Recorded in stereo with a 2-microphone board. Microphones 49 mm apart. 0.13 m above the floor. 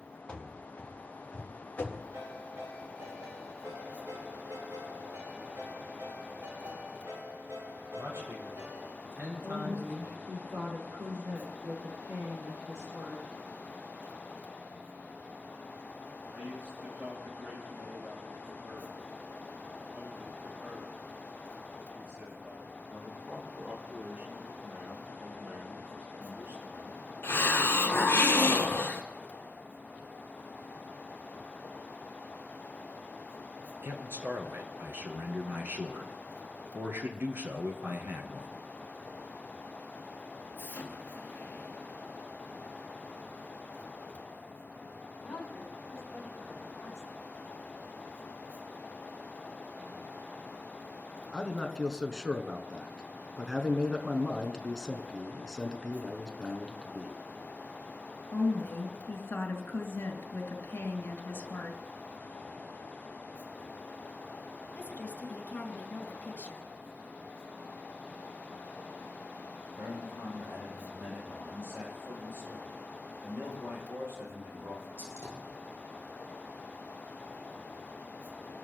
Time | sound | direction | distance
0.3 | running footsteps | 20° left (ahead or behind) | 2.0 m
2.1 | a ringtone | 70° right (ahead or behind) | 9 m
7.9 | a man speaking | 70° right (ahead or behind) | 5 m
9.4 | a woman speaking | 75° right (ahead or behind) | 6 m
16.3 | a man speaking | 30° right (ahead or behind) | 10 m
22.9 | a man speaking | 40° right (ahead or behind) | 3 m
27.2 | a hiss | 50° left (ahead or behind) | 2 m
33.8 | a man speaking | 45° right (ahead or behind) | 1.9 m
40.6 | an explosion | 35° left (ahead or behind) | 2.5 m
45.2 | a woman speaking | 15° right (ahead or behind) | 8 m
51.3 | a man speaking | 10° left (ahead or behind) | 1.1 m
58.3 | a woman speaking | 50° left (ahead or behind) | 2.5 m
64.8 | a woman speaking | 35° left (ahead or behind) | 1.9 m
69.8 | a man speaking | 45° right (ahead or behind) | 8.5 m
75.0 | a gunshot | 60° right (ahead or behind) | 5.5 m